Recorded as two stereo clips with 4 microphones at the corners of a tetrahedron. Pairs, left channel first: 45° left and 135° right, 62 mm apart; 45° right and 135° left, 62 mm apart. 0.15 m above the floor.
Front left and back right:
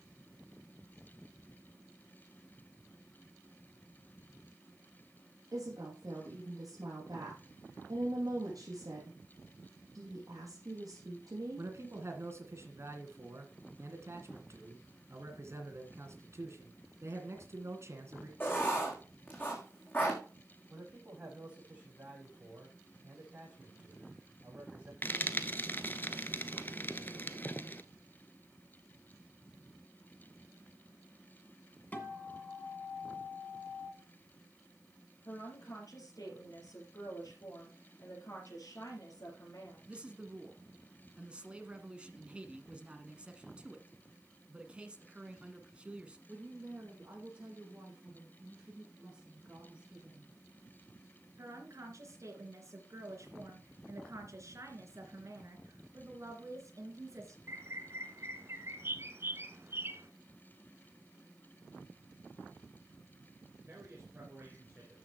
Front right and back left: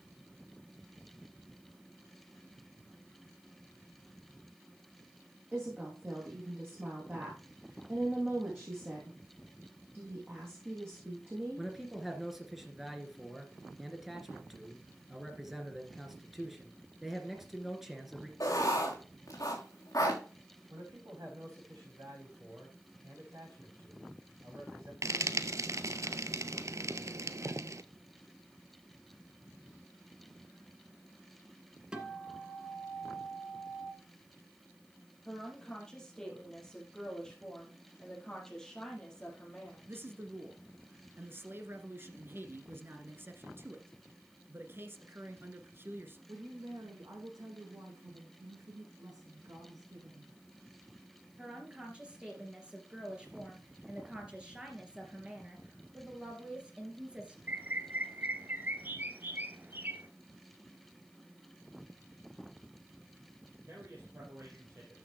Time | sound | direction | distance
5.5 | a woman speaking | 165° right | 4 m
11.6 | a man speaking | 140° right | 2 m
18.4 | writing | 10° right | 3.5 m
20.7 | a man speaking | 155° left | 7.5 m
25.0 | frying | 105° left | 0.7 m
31.9 | a guitar | 75° left | 1.7 m
35.2 | a woman speaking | 35° left | 4.5 m
39.9 | a man speaking | 160° left | 1.3 m
46.3 | a woman speaking | 155° left | 7.5 m
51.4 | a woman speaking | 155° right | 3 m
57.5 | a bird | 175° right | 0.7 m
63.6 | a man speaking | 175° left | 3 m